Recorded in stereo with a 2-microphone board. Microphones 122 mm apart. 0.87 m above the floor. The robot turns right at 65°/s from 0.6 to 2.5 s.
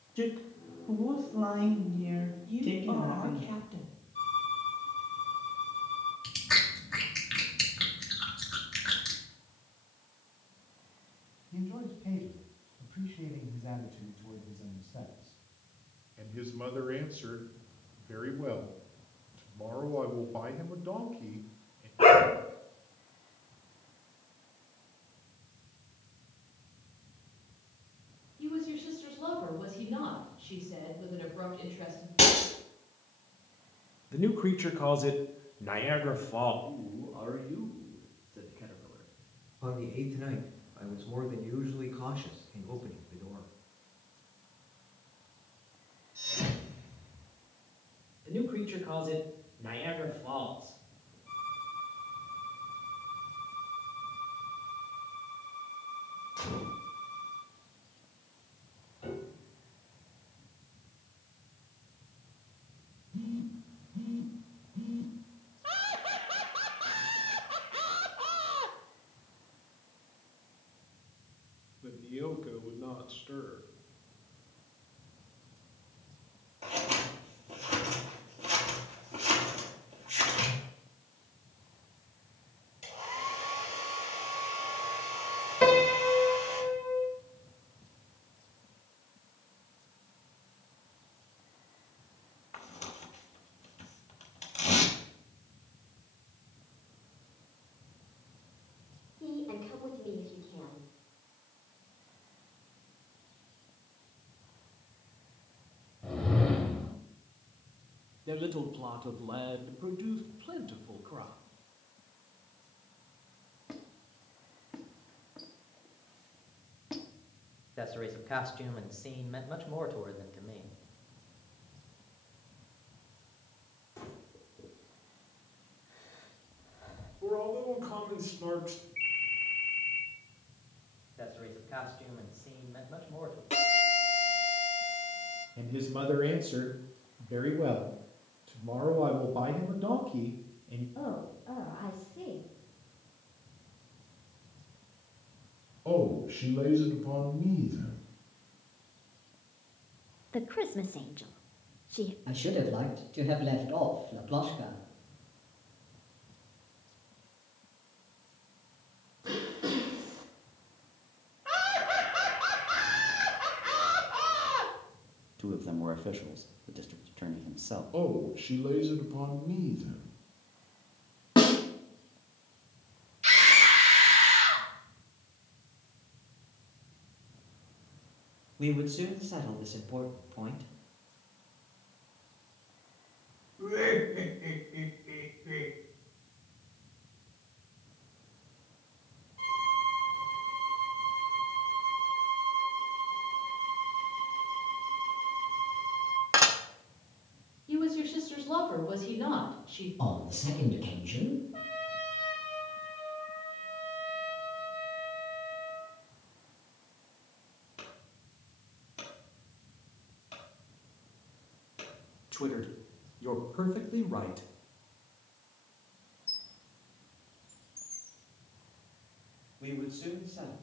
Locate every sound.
0.1 s a man speaking: 145° left, 1.5 m; by 3.5 s 90° right, 1.5 m
2.5 s a woman speaking: 60° left (ahead or behind), 2 m
4.2 s a violin: 80° left, 3.5 m
6.2 s chewing: 5° left (ahead or behind), 2.0 m
11.5 s a man speaking: 55° left (ahead or behind), 4 m
16.2 s a man speaking: 15° right (ahead or behind), 1.2 m
22.0 s a dog barking: 60° left (ahead or behind), 2.5 m
28.4 s a woman speaking: 50° left (ahead or behind), 3 m
32.2 s breaking glass: 65° left (ahead or behind), 3 m
34.1 s a man speaking: 20° left (ahead or behind), 0.9 m
36.6 s a man speaking: 15° right (ahead or behind), 1.6 m
39.6 s a man speaking: 10° right (ahead or behind), 2 m
46.1 s a thud: 20° right (ahead or behind), 1.9 m
48.2 s a man speaking: 15° right (ahead or behind), 3 m
51.3 s a violin: 15° left (ahead or behind), 3.5 m
56.4 s a gunshot: 35° left (ahead or behind), 2 m
59.0 s a piano: 65° left (ahead or behind), 2.5 m
63.1 s a phone buzzing: 70° right (ahead or behind), 1.2 m
65.6 s laughter: 50° right (ahead or behind), 0.7 m
71.8 s a man speaking: 10° left (ahead or behind), 1.2 m
76.6 s scissors: 65° right (ahead or behind), 2.0 m
82.8 s a hair dryer: 75° left (ahead or behind), 4.5 m
85.6 s a piano: 10° left (ahead or behind), 1.2 m
92.5 s tearing paper: 70° left (ahead or behind), 1.1 m
99.2 s a woman speaking: 35° left (ahead or behind), 3 m
106.0 s a whoosh: 5° left (ahead or behind), 1.3 m
108.3 s a man speaking: 45° right (ahead or behind), 0.9 m
113.7 s a squeak: centre (ahead or behind), 1.1 m
117.8 s a man speaking: 5° left (ahead or behind), 1.2 m
124.0 s breathing: 25° left (ahead or behind), 1.4 m
127.2 s a man speaking: 25° right (ahead or behind), 2.5 m
129.0 s a ringtone: 70° right (ahead or behind), 1.8 m
131.2 s a man speaking: 15° left (ahead or behind), 2.5 m
133.5 s a violin: 65° left (ahead or behind), 0.6 m
135.6 s a man speaking: 50° right (ahead or behind), 0.9 m
140.9 s a woman speaking: 40° left (ahead or behind), 1.4 m
145.8 s a man speaking: 20° right (ahead or behind), 3.5 m
150.3 s a woman speaking: 15° left (ahead or behind), 0.5 m
152.3 s a man speaking: 65° right (ahead or behind), 1.1 m
159.2 s throat clearing: 30° right (ahead or behind), 1.0 m
161.4 s laughter: 5° right (ahead or behind), 2.5 m
165.4 s a man speaking: 55° right (ahead or behind), 0.8 m
167.9 s a man speaking: 50° right (ahead or behind), 1.2 m
171.4 s a snare drum: 40° left (ahead or behind), 1.3 m
173.2 s a scream: 70° right (ahead or behind), 1.6 m
178.6 s a man speaking: 60° right (ahead or behind), 1.3 m
183.6 s laughter: 25° right (ahead or behind), 2.5 m
189.4 s a violin: 65° left (ahead or behind), 2.5 m
196.3 s dishes clattering: 25° right (ahead or behind), 0.8 m
197.7 s a woman speaking: 40° left (ahead or behind), 2.5 m
200.0 s a man speaking: 70° left (ahead or behind), 4.5 m
201.5 s a trumpet: 60° left (ahead or behind), 3.5 m
207.8 s a clunk: 65° left (ahead or behind), 2.0 m
212.3 s a man speaking: 45° left (ahead or behind), 1.2 m
216.3 s a squeak: 50° right (ahead or behind), 1.5 m
219.6 s a man speaking: 55° right (ahead or behind), 3 m